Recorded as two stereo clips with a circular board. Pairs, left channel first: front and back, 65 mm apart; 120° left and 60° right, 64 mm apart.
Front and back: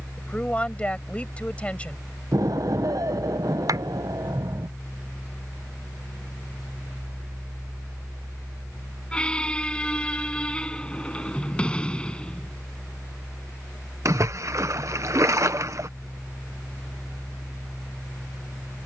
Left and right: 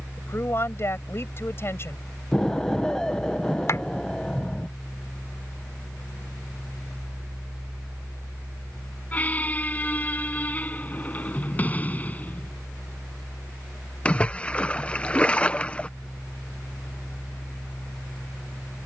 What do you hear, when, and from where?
0.2 s a woman speaking: 70° left
2.3 s an explosion: 160° right
3.7 s a clap: 160° left
9.1 s a squeak: 65° left
14.1 s a splash: 175° right